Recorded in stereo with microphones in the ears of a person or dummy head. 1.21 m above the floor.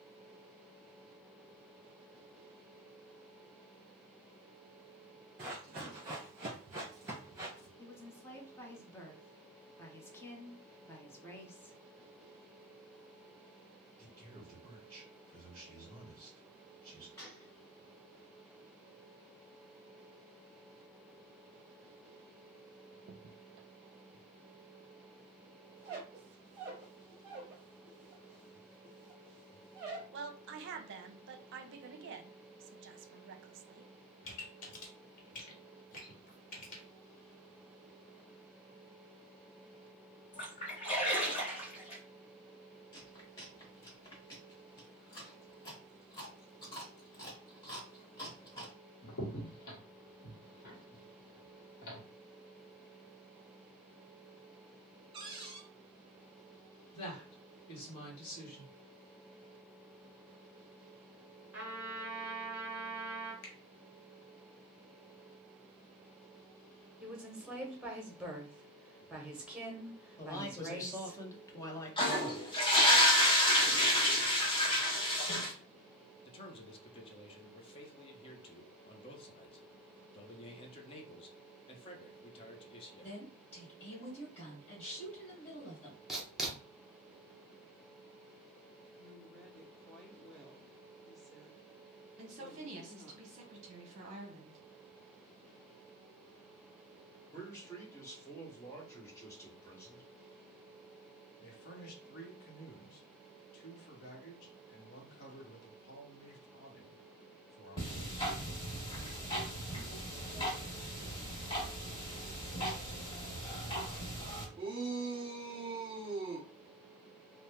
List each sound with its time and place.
5.4 s running footsteps: 15° right (ahead or behind), 1.3 m; by 7.7 s 20° right (ahead or behind), 1.6 m
7.8 s a woman speaking: 15° left (ahead or behind), 0.7 m
14.0 s a man speaking: 25° right (ahead or behind), 1.5 m
17.2 s a gunshot: 15° left (ahead or behind), 1.4 m
22.9 s a crack: 60° right (ahead or behind), 0.5 m
25.8 s a squeak: 15° right (ahead or behind), 0.8 m
30.1 s a woman speaking: 55° right (ahead or behind), 0.6 m
34.2 s a pop: 45° left (ahead or behind), 1.1 m
40.3 s a splash: 45° left (ahead or behind), 1.1 m
42.9 s chewing: 20° left (ahead or behind), 1.1 m
49.0 s a crack: 50° left (ahead or behind), 1.2 m
55.1 s a cupboard door: 20° right (ahead or behind), 0.6 m
56.9 s a woman speaking: 30° left (ahead or behind), 1.3 m
61.5 s a trumpet: 5° right (ahead or behind), 1.5 m
63.4 s a finger snap: 60° left (ahead or behind), 0.7 m
67.0 s a woman speaking: centre (ahead or behind), 0.9 m
70.2 s a man speaking: 15° left (ahead or behind), 0.8 m
72.0 s a toilet flushing: 25° left (ahead or behind), 0.6 m
76.2 s a man speaking: 30° left (ahead or behind), 0.6 m
83.0 s a woman speaking: 15° left (ahead or behind), 1.8 m
86.1 s writing: centre (ahead or behind), 0.7 m
89.0 s a woman speaking: 10° left (ahead or behind), 0.8 m
92.2 s a woman speaking: 40° right (ahead or behind), 0.9 m
97.3 s a man speaking: 15° left (ahead or behind), 1.5 m
101.4 s a man speaking: 50° left (ahead or behind), 1.0 m
107.8 s ticking: 25° left (ahead or behind), 1.6 m
114.6 s a shout: 20° right (ahead or behind), 0.9 m